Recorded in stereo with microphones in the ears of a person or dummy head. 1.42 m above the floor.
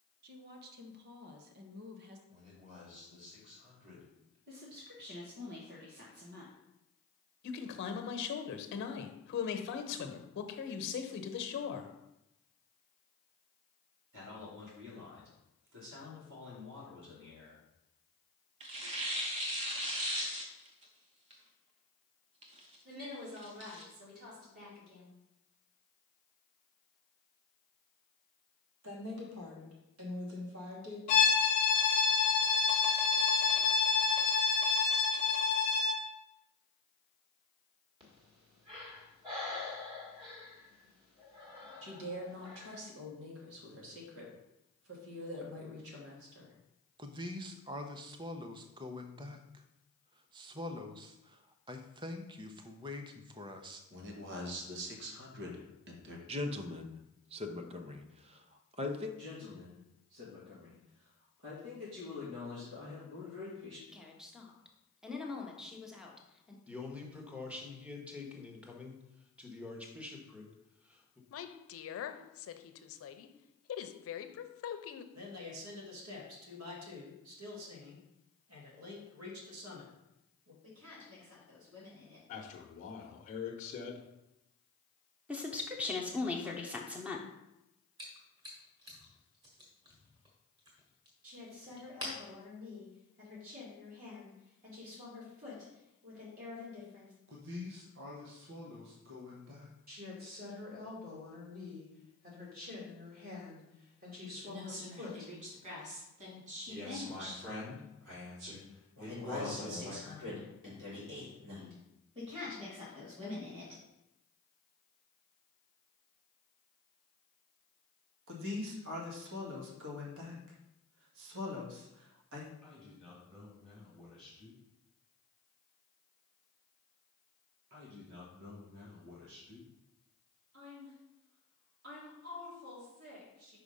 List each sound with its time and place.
0.2 s a woman speaking: 55° right (ahead or behind), 0.9 m
2.3 s a man speaking: 40° right (ahead or behind), 2.5 m
4.5 s a woman speaking: 55° right (ahead or behind), 1.2 m
7.4 s a man speaking: 60° left (ahead or behind), 1.1 m
14.1 s a man speaking: 70° right (ahead or behind), 3 m
18.6 s tearing paper: 30° right (ahead or behind), 0.7 m
22.9 s a woman speaking: 50° right (ahead or behind), 3 m
28.8 s a woman speaking: 80° right, 2.5 m
31.1 s a violin: 30° left (ahead or behind), 0.9 m
38.0 s breathing: 30° right (ahead or behind), 1.7 m
41.8 s a woman speaking: 75° right (ahead or behind), 2 m
47.0 s a man speaking: 25° right (ahead or behind), 0.7 m
53.9 s a man speaking: 60° right (ahead or behind), 1.7 m
56.3 s a man speaking: 30° right (ahead or behind), 0.7 m
59.2 s a man speaking: 65° right (ahead or behind), 2.5 m
63.9 s a woman speaking: centre (ahead or behind), 1.0 m
66.7 s a man speaking: 5° right (ahead or behind), 1.2 m
71.3 s a woman speaking: 70° left (ahead or behind), 0.7 m
75.1 s a man speaking: 85° right, 1.8 m
80.6 s a woman speaking: 75° right (ahead or behind), 4 m
82.3 s a man speaking: 40° left (ahead or behind), 1.0 m
85.3 s a woman speaking: 10° right (ahead or behind), 0.6 m
88.0 s chewing: 25° right (ahead or behind), 1.5 m
91.2 s a woman speaking: 45° right (ahead or behind), 2.5 m
97.3 s a man speaking: 65° right (ahead or behind), 1.1 m
99.9 s a woman speaking: 50° right (ahead or behind), 2.5 m
104.4 s a woman speaking: 35° right (ahead or behind), 3.5 m
106.7 s a man speaking: 55° right (ahead or behind), 3 m
109.0 s a man speaking: 70° right (ahead or behind), 3.5 m
112.2 s a woman speaking: 30° right (ahead or behind), 2.5 m
118.3 s a man speaking: 75° right (ahead or behind), 1.8 m
122.6 s a man speaking: 25° right (ahead or behind), 1.9 m
127.7 s a man speaking: 65° right (ahead or behind), 1.5 m
130.5 s a woman speaking: 85° right, 4 m